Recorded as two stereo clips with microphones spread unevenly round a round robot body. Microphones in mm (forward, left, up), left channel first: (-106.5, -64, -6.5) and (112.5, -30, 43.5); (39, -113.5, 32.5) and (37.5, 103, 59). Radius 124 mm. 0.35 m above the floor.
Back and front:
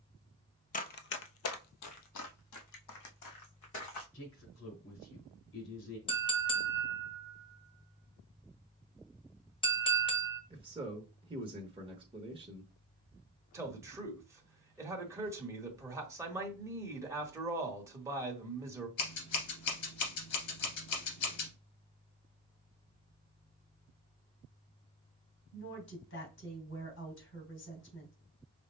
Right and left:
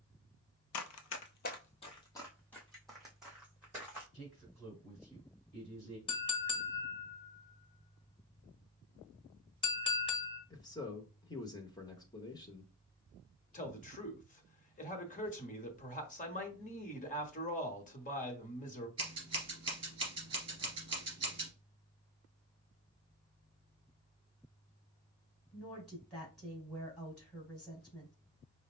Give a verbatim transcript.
Take the cloak with you. It is a... If so, he was in for an explanation. Tell the truth. It had occurred to me that perhaps I might need, after all, to buy the miser... Nor did that day wear out her resentment.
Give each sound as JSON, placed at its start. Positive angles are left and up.
{"t": 0.7, "sound": "running footsteps", "azimuth_deg": -110, "distance_m": 0.6}
{"t": 4.1, "sound": "a man speaking", "azimuth_deg": 180, "distance_m": 3.0}
{"t": 6.1, "sound": "a clink", "azimuth_deg": -135, "distance_m": 1.1}
{"t": 10.5, "sound": "a man speaking", "azimuth_deg": -60, "distance_m": 1.0}
{"t": 13.5, "sound": "a man speaking", "azimuth_deg": -75, "distance_m": 1.3}
{"t": 19.0, "sound": "scissors", "azimuth_deg": 160, "distance_m": 2.0}
{"t": 25.5, "sound": "a woman speaking", "azimuth_deg": -175, "distance_m": 3.5}